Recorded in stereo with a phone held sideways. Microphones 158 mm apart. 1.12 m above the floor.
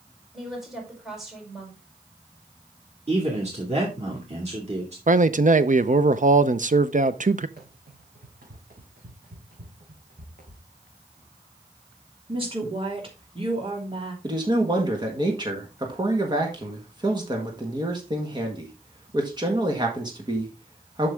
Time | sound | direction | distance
0.3 | a woman speaking | 5° right (ahead or behind) | 4.5 m
3.1 | a man speaking | 45° right (ahead or behind) | 2.5 m
5.1 | a man speaking | 55° right (ahead or behind) | 0.6 m
7.6 | running footsteps | 75° right (ahead or behind) | 4.5 m
12.3 | a woman speaking | 35° right (ahead or behind) | 3 m
14.2 | a man speaking | 30° right (ahead or behind) | 1.7 m